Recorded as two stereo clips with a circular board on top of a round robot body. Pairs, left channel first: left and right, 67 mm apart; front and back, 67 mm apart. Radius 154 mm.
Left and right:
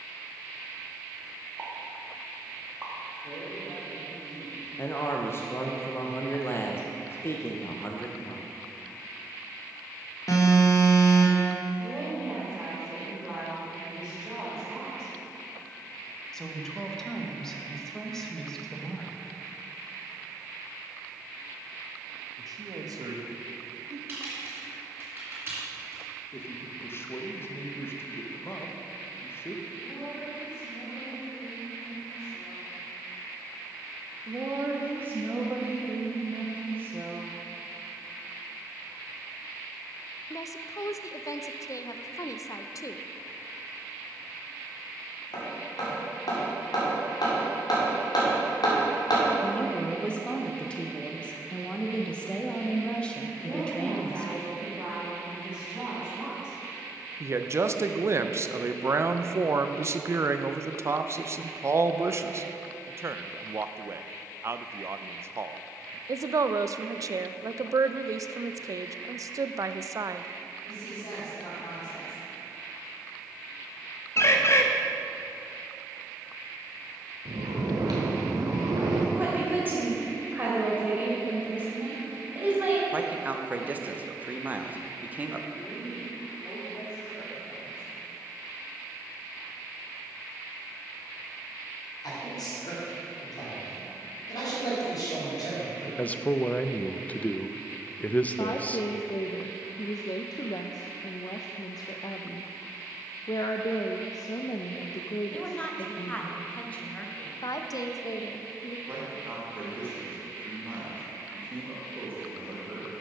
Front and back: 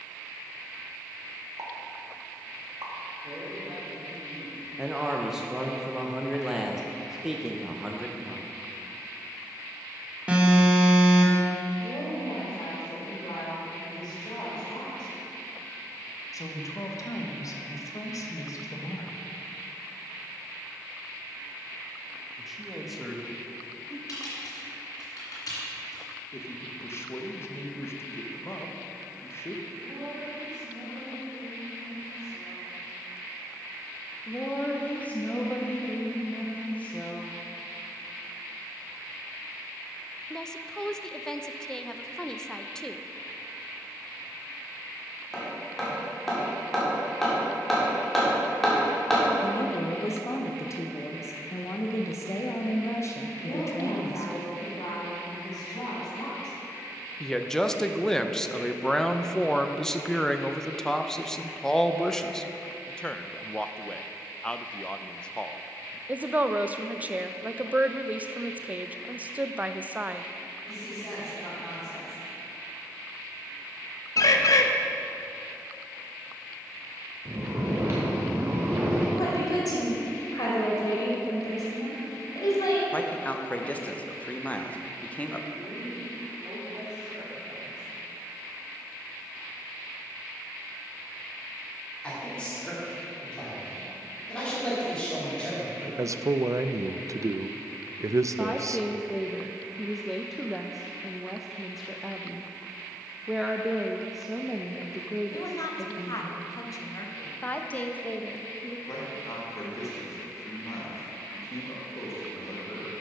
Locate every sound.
1.6 s a pop: 160° right, 1.7 m
3.2 s a man speaking: 115° left, 3.5 m
4.8 s a man speaking: 105° left, 0.8 m
10.3 s an alarm: 110° left, 1.8 m
11.8 s a woman speaking: 10° right, 3.5 m
16.3 s a woman speaking: 10° left, 1.3 m
22.4 s a man speaking: 95° right, 1.3 m
24.1 s typing on a keyboard: 30° right, 2.5 m
26.3 s a man speaking: 45° left, 1.1 m
29.8 s a woman speaking: 140° left, 3 m
34.3 s a woman speaking: 55° right, 1.0 m
40.3 s a woman speaking: 80° left, 0.5 m
45.3 s hammering: 85° left, 2.5 m
49.4 s a woman speaking: 20° left, 0.8 m
53.4 s a woman speaking: 10° right, 3 m
57.2 s a man speaking: 80° right, 0.7 m
62.9 s a man speaking: 70° right, 0.5 m
66.1 s a woman speaking: 115° right, 0.5 m
70.7 s a woman speaking: 85° left, 3.5 m
74.2 s a bird: 40° left, 0.6 m
77.2 s snoring: 120° right, 1.2 m
79.2 s a woman speaking: 25° right, 3 m
82.9 s a man speaking: 50° right, 1.0 m
85.5 s a woman speaking: 160° left, 2.5 m
92.0 s a man speaking: 75° left, 3 m
96.0 s a man speaking: 155° left, 0.5 m
98.4 s a woman speaking: 95° left, 0.6 m
105.3 s a woman speaking: 20° left, 1.4 m
107.4 s a woman speaking: 65° left, 0.7 m
108.9 s a man speaking: 35° right, 1.9 m